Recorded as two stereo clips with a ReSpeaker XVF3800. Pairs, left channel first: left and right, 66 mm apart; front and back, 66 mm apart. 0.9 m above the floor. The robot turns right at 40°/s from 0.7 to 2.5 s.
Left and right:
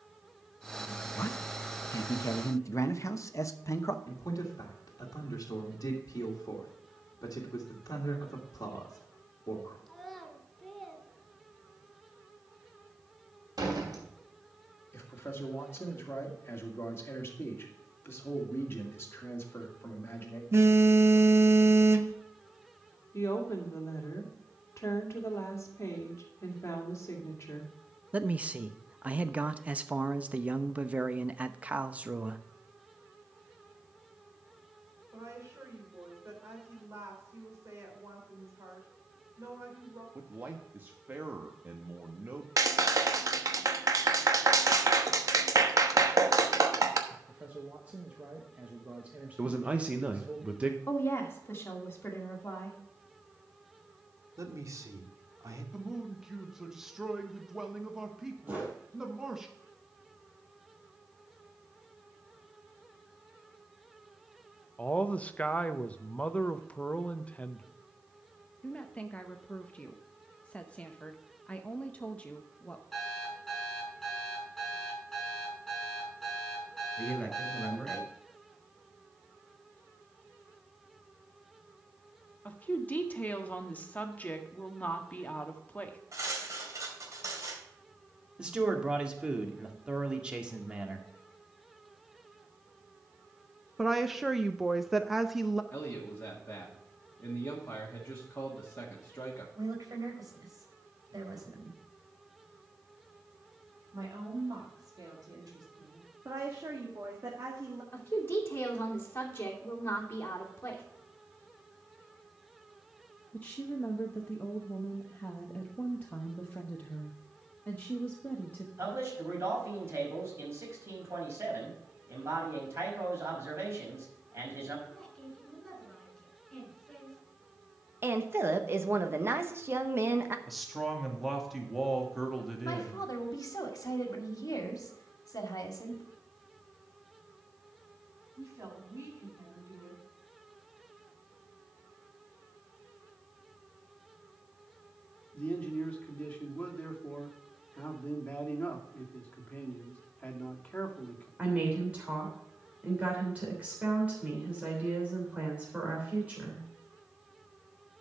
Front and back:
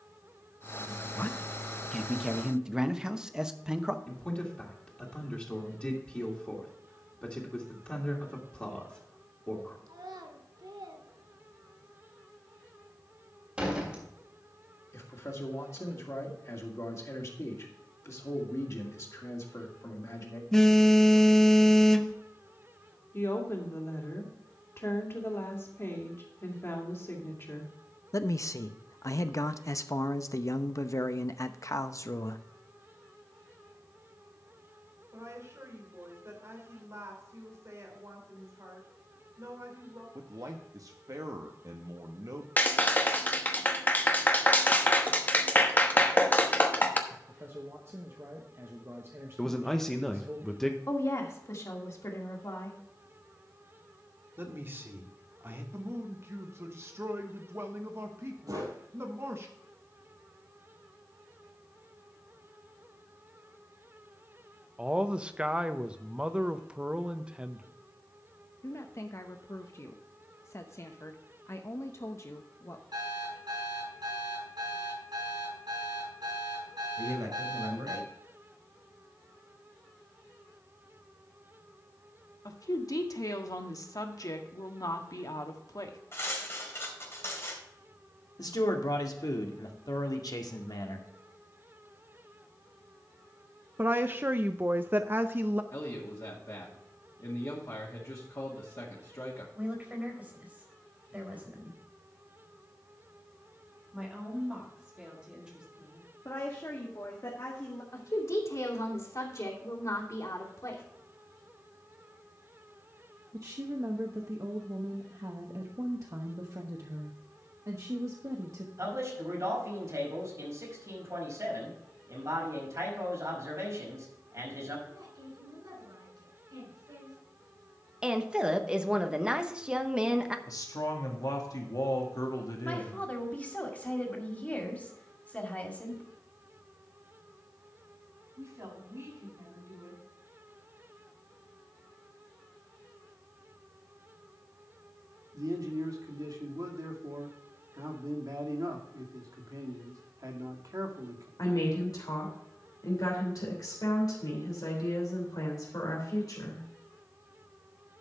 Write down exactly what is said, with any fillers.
What? Can't we carry him to Granite House? Asked Pencroft. In point of fact, a thunderstorm did peal forth, but it was the thunder of applause, or if Professor Watson is right as regards inner speech, this whole region is transferred from imagination. He opened the letter, turned to the last page, and found the signature. Let me see. I had got as far as the young Bavarian at Karlsruhe. But I assure you, boys, that as he laughs, he will say at once in his heart, "No, I do wrong." But life is fairer and more noble. Professor Watson is right as regards inner speech. It was an icy night, but Dick... Oh yes, the shell whispered in reply. Let me see. I had... The moon cubes are destroying the dwelling of our people, and the marsh... All the sky was mother of pearl and tender. Do not think I reproved you, said Sanford. I only told you what... Re-elected November eighth. A few details on this subject will not be out of place. The steward brought his food in a thoroughly chastened manner. But I assure you, boys, that as he... Elliot was at bat, and the umpire had just called the second strikeout. We looked for nervousness. There was none. My own marks failed to interest me. But I assure you, boys, that as he... A few details on this subject will not be out of place. But she remembered that the old woman had at one time befriended her, and she was ready to... Published the Rudolphine Tables in sixteen twenty-seven, embodying Tycho's observations and his... And Philip is one of the nicest young men I... A strong and lofty wall girdled it in. My father will be so excited when he hears, said Hyacinth. We felt we could never do it. The engineer's condition would therefore have been bad enough if his companions had not carefully... I made him talk and got him to expound to me his ideas and plans for our future.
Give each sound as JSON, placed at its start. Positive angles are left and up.
{"t": 1.1, "sound": "a man speaking", "azimuth_deg": 45, "distance_m": 0.8}
{"t": 4.1, "sound": "a man speaking", "azimuth_deg": 65, "distance_m": 1.8}
{"t": 9.9, "sound": "a child speaking", "azimuth_deg": 175, "distance_m": 1.5}
{"t": 13.6, "sound": "a door slam", "azimuth_deg": -110, "distance_m": 3.5}
{"t": 14.9, "sound": "a man speaking", "azimuth_deg": 35, "distance_m": 2.0}
{"t": 20.5, "sound": "a phone buzzing", "azimuth_deg": -80, "distance_m": 0.7}
{"t": 23.1, "sound": "a woman speaking", "azimuth_deg": 45, "distance_m": 2.5}
{"t": 28.1, "sound": "a man speaking", "azimuth_deg": -25, "distance_m": 0.7}
{"t": 35.1, "sound": "a woman speaking", "azimuth_deg": -140, "distance_m": 3.5}
{"t": 40.1, "sound": "a man speaking", "azimuth_deg": -150, "distance_m": 0.8}
{"t": 42.6, "sound": "a clap", "azimuth_deg": -65, "distance_m": 1.1}
{"t": 47.1, "sound": "a man speaking", "azimuth_deg": -145, "distance_m": 1.1}
{"t": 49.4, "sound": "a man speaking", "azimuth_deg": -70, "distance_m": 0.8}
{"t": 50.9, "sound": "a woman speaking", "azimuth_deg": 35, "distance_m": 2.0}
{"t": 54.4, "sound": "a man speaking", "azimuth_deg": -125, "distance_m": 1.7}
{"t": 55.7, "sound": "a man speaking", "azimuth_deg": -170, "distance_m": 1.1}
{"t": 58.5, "sound": "a whoosh", "azimuth_deg": -155, "distance_m": 4.0}
{"t": 64.8, "sound": "a man speaking", "azimuth_deg": 125, "distance_m": 0.6}
{"t": 68.6, "sound": "a woman speaking", "azimuth_deg": 20, "distance_m": 0.8}
{"t": 72.9, "sound": "an alarm clock", "azimuth_deg": 175, "distance_m": 5.5}
{"t": 77.0, "sound": "a man speaking", "azimuth_deg": 160, "distance_m": 3.5}
{"t": 82.5, "sound": "a woman speaking", "azimuth_deg": 25, "distance_m": 1.4}
{"t": 86.1, "sound": "cutlery clinking", "azimuth_deg": -50, "distance_m": 3.0}
{"t": 88.4, "sound": "a man speaking", "azimuth_deg": -15, "distance_m": 1.8}
{"t": 93.8, "sound": "a woman speaking", "azimuth_deg": -175, "distance_m": 0.5}
{"t": 95.7, "sound": "a man speaking", "azimuth_deg": 30, "distance_m": 2.0}
{"t": 99.5, "sound": "a woman speaking", "azimuth_deg": -115, "distance_m": 4.0}
{"t": 103.9, "sound": "a woman speaking", "azimuth_deg": -105, "distance_m": 2.5}
{"t": 106.2, "sound": "a woman speaking", "azimuth_deg": -45, "distance_m": 1.7}
{"t": 107.9, "sound": "a woman speaking", "azimuth_deg": 35, "distance_m": 2.5}
{"t": 113.3, "sound": "a woman speaking", "azimuth_deg": 150, "distance_m": 1.0}
{"t": 118.8, "sound": "a man speaking", "azimuth_deg": -140, "distance_m": 5.0}
{"t": 124.9, "sound": "a woman speaking", "azimuth_deg": 175, "distance_m": 5.5}
{"t": 128.0, "sound": "a woman speaking", "azimuth_deg": -110, "distance_m": 1.0}
{"t": 130.5, "sound": "a man speaking", "azimuth_deg": 0, "distance_m": 1.9}
{"t": 132.6, "sound": "a woman speaking", "azimuth_deg": 65, "distance_m": 2.0}
{"t": 138.4, "sound": "a woman speaking", "azimuth_deg": -140, "distance_m": 5.5}
{"t": 145.3, "sound": "a man speaking", "azimuth_deg": 155, "distance_m": 2.0}
{"t": 151.4, "sound": "a woman speaking", "azimuth_deg": -20, "distance_m": 3.0}